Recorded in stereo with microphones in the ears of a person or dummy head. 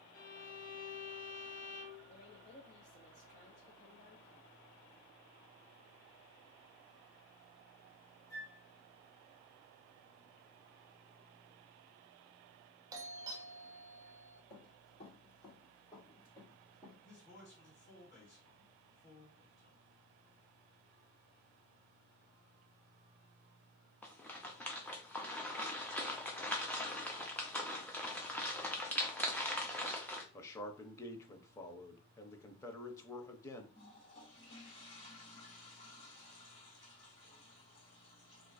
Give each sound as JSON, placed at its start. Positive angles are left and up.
{"t": 0.1, "sound": "a violin", "side_deg": 15, "distance_m": 1.4}
{"t": 2.1, "sound": "a woman speaking", "side_deg": 35, "distance_m": 0.5}
{"t": 8.3, "sound": "a flute", "side_deg": 20, "distance_m": 0.7}
{"t": 12.9, "sound": "a doorbell", "side_deg": -15, "distance_m": 0.5}
{"t": 14.5, "sound": "running footsteps", "side_deg": 40, "distance_m": 2.5}
{"t": 17.0, "sound": "a man speaking", "side_deg": 50, "distance_m": 2.0}
{"t": 24.0, "sound": "a rattle", "side_deg": 10, "distance_m": 0.5}
{"t": 30.3, "sound": "a man speaking", "side_deg": 15, "distance_m": 0.5}
{"t": 33.7, "sound": "a toilet flushing", "side_deg": 35, "distance_m": 1.9}